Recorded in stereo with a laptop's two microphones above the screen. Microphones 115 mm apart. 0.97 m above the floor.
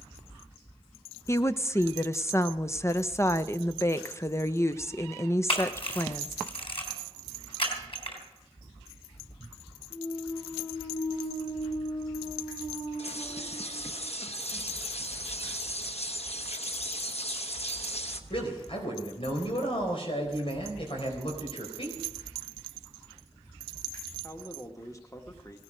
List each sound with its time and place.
1.3 s a woman speaking: 25° left (ahead or behind), 0.5 m
5.5 s a camera shutter: 55° left (ahead or behind), 3.5 m
9.9 s a clunk: 45° left (ahead or behind), 7.5 m
13.0 s a bird: 65° left (ahead or behind), 1.1 m
18.3 s a man speaking: 50° left (ahead or behind), 4.5 m
24.2 s a man speaking: 30° left (ahead or behind), 1.0 m